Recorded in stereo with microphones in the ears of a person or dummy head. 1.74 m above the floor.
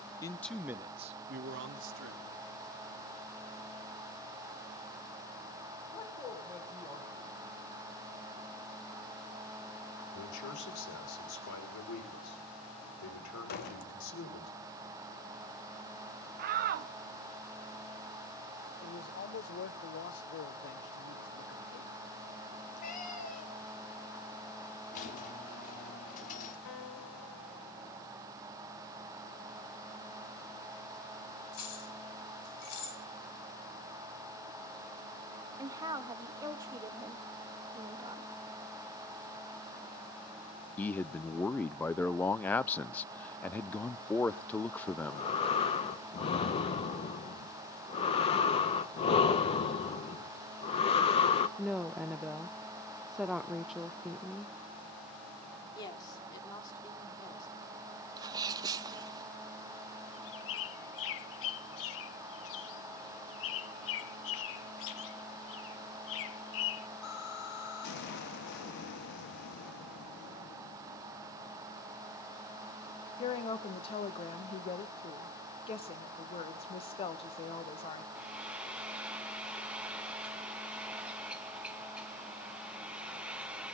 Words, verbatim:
In two minutes, we were on the street. To ensure success in spite of their weakness, they determined in concealment. Ow! It was almost worth the lost gold bench to meet the complete. And how have you ill-treated him? He went on. He had been worried by their long absence, and had gone forth to look for them. No, Annabelle, said Aunt Rachel faintly. Yes, it must be confessed. Tearing open the telegram, he read it through, guessing at the words, misspelled as they always are.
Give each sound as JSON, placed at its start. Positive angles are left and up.
{"t": 0.2, "sound": "a man speaking", "side_deg": 20, "distance_m": 1.1}
{"t": 5.9, "sound": "a man speaking", "side_deg": 20, "distance_m": 5.0}
{"t": 10.1, "sound": "a man speaking", "side_deg": 80, "distance_m": 6.0}
{"t": 13.5, "sound": "a door slam", "side_deg": 50, "distance_m": 2.5}
{"t": 16.4, "sound": "a shout", "side_deg": -50, "distance_m": 1.6}
{"t": 18.8, "sound": "a man speaking", "side_deg": 45, "distance_m": 0.8}
{"t": 22.6, "sound": "a cat meowing", "side_deg": 45, "distance_m": 7.0}
{"t": 24.9, "sound": "a squeak", "side_deg": 45, "distance_m": 3.0}
{"t": 26.6, "sound": "a guitar", "side_deg": 80, "distance_m": 7.0}
{"t": 31.5, "sound": "keys jangling", "side_deg": 80, "distance_m": 9.5}
{"t": 35.6, "sound": "a woman speaking", "side_deg": -20, "distance_m": 2.0}
{"t": 40.8, "sound": "a man speaking", "side_deg": 15, "distance_m": 0.6}
{"t": 44.9, "sound": "breathing", "side_deg": 30, "distance_m": 1.3}
{"t": 51.6, "sound": "a woman speaking", "side_deg": 0, "distance_m": 0.5}
{"t": 55.8, "sound": "a woman speaking", "side_deg": 25, "distance_m": 4.0}
{"t": 58.2, "sound": "a sneeze", "side_deg": -20, "distance_m": 1.7}
{"t": 60.0, "sound": "a bird", "side_deg": 70, "distance_m": 0.9}
{"t": 67.0, "sound": "an explosion", "side_deg": 45, "distance_m": 1.5}
{"t": 73.2, "sound": "a woman speaking", "side_deg": 25, "distance_m": 1.9}
{"t": 78.2, "sound": "frying", "side_deg": 0, "distance_m": 1.4}